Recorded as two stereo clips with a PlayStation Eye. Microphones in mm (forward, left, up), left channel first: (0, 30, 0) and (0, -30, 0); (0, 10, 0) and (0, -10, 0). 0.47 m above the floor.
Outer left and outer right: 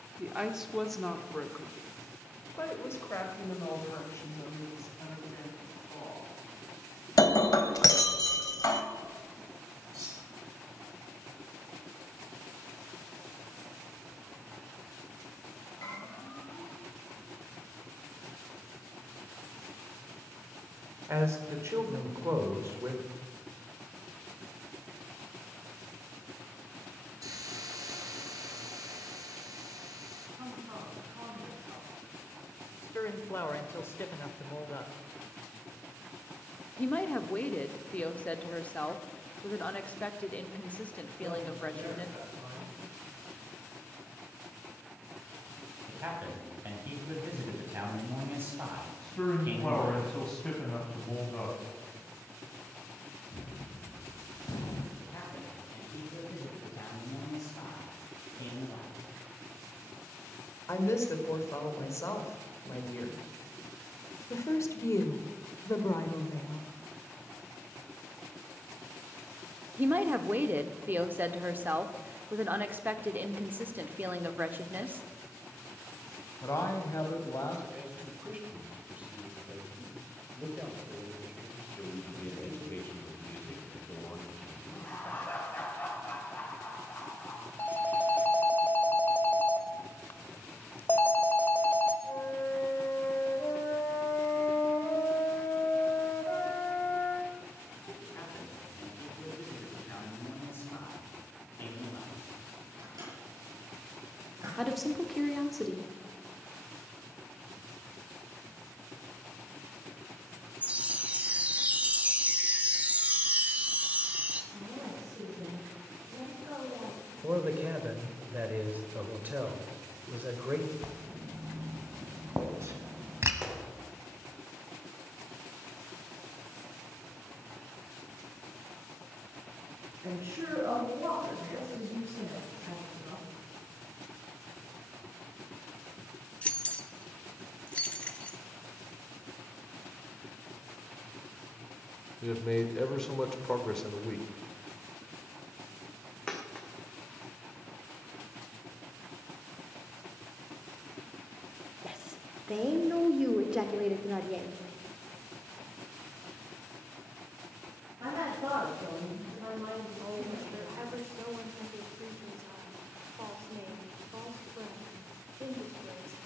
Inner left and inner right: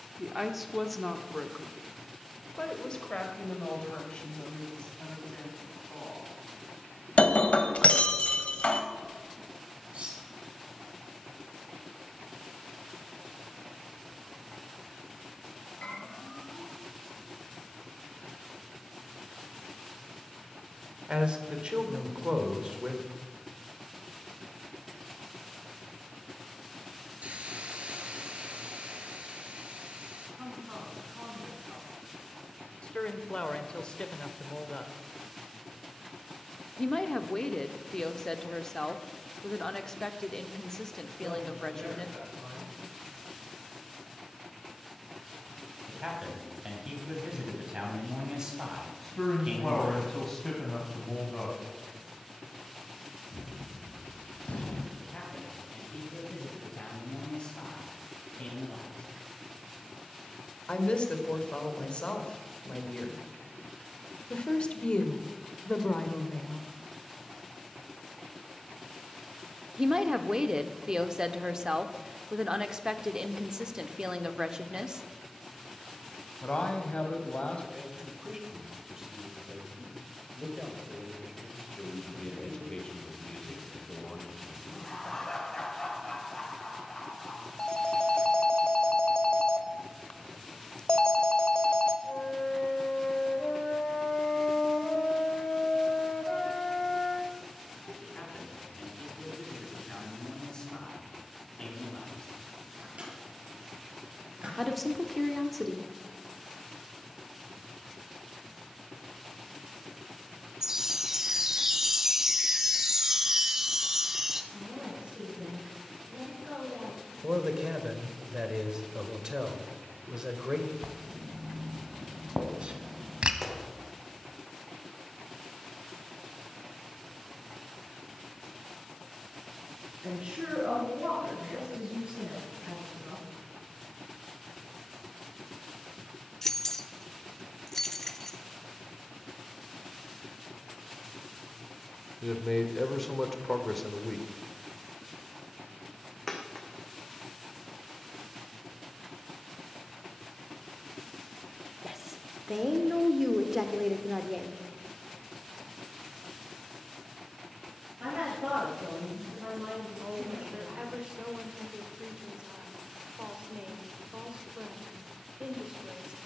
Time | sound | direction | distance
0.2 | a woman speaking | 20° right (ahead or behind) | 1.0 m
7.2 | breaking glass | 75° left (ahead or behind) | 1.3 m
9.9 | cutlery clinking | 85° right | 4 m
15.8 | a bell | 80° left | 5 m
21.1 | a man speaking | 50° right (ahead or behind) | 1.8 m
27.2 | a hiss | 85° right | 1.8 m
30.4 | a woman speaking | 70° right (ahead or behind) | 4 m
32.8 | a man speaking | 45° left (ahead or behind) | 1.3 m
36.8 | a woman speaking | 25° left (ahead or behind) | 0.8 m
41.1 | a man speaking | 75° right (ahead or behind) | 4.5 m
45.9 | a man speaking | 35° right (ahead or behind) | 3.5 m
49.0 | a man speaking | 20° left (ahead or behind) | 2.5 m
53.3 | a gunshot | 85° left | 1.1 m
55.0 | a man speaking | 65° left (ahead or behind) | 3.5 m
60.7 | a woman speaking | 55° left (ahead or behind) | 1.8 m
64.3 | a woman speaking | 55° left (ahead or behind) | 1.3 m
69.8 | a woman speaking | 30° right (ahead or behind) | 0.9 m
76.4 | a man speaking | 60° left (ahead or behind) | 2.5 m
77.7 | a man speaking | 25° right (ahead or behind) | 2.5 m
81.7 | a man speaking | 40° left (ahead or behind) | 2.0 m
84.7 | laughter | 35° left (ahead or behind) | 2.5 m
87.6 | a phone ringing | 35° left (ahead or behind) | 0.8 m
92.0 | a flute | 45° left (ahead or behind) | 3 m
98.0 | a man speaking | 40° left (ahead or behind) | 5 m
102.8 | a microwave | 80° right | 7 m
104.6 | a woman speaking | centre (ahead or behind) | 1.4 m
110.6 | a chime | 20° right (ahead or behind) | 0.8 m
114.5 | a woman speaking | 70° right (ahead or behind) | 8 m
117.2 | a man speaking | 30° right (ahead or behind) | 1.7 m
120.8 | writing | 50° right (ahead or behind) | 1.4 m
123.4 | a gunshot | 10° right (ahead or behind) | 1.4 m
130.0 | a woman speaking | 50° right (ahead or behind) | 5 m
136.4 | keys jangling | 20° left (ahead or behind) | 0.7 m
142.2 | a man speaking | 5° left (ahead or behind) | 1.2 m
146.3 | a dropped coin | 15° left (ahead or behind) | 2.5 m
151.8 | a woman speaking | 15° right (ahead or behind) | 1.1 m
158.0 | a woman speaking | 80° right | 8 m
160.0 | a woman speaking | 45° right (ahead or behind) | 1.7 m